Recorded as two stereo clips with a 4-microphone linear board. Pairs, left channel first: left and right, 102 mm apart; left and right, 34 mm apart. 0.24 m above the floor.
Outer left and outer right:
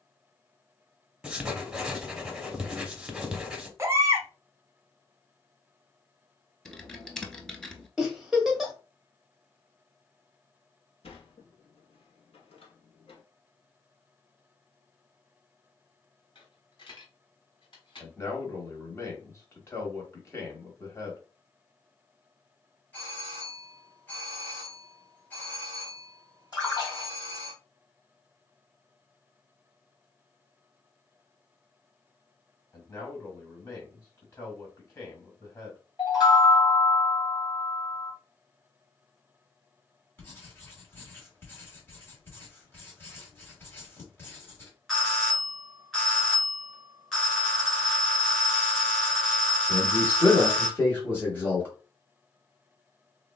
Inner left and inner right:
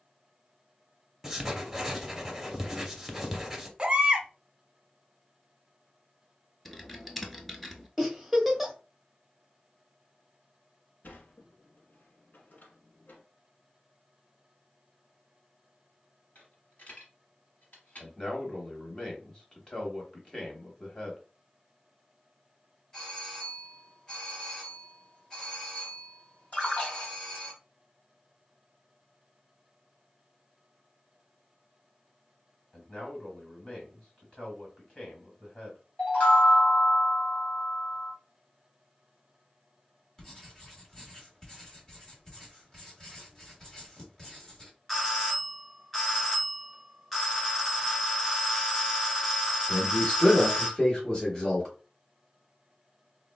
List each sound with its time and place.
1.2 s writing: 10° right (ahead or behind), 0.6 m
3.8 s a baby crying: 25° right (ahead or behind), 0.6 m
6.7 s typing on a keyboard: 5° left (ahead or behind), 0.7 m
8.0 s a giggle: centre (ahead or behind), 1.0 m
11.0 s a sliding door: 70° left (ahead or behind), 0.9 m
16.4 s a dropped coin: 55° left (ahead or behind), 1.2 m
18.0 s a man speaking: 30° left (ahead or behind), 1.1 m
22.9 s a doorbell: 15° left (ahead or behind), 1.5 m
26.5 s a splash: 40° left (ahead or behind), 2.0 m
32.7 s a man speaking: 30° left (ahead or behind), 1.7 m
36.0 s a chime: 40° left (ahead or behind), 1.9 m
40.2 s writing: 20° left (ahead or behind), 1.4 m
44.9 s a doorbell: 5° left (ahead or behind), 1.7 m
49.7 s a man speaking: 20° left (ahead or behind), 1.2 m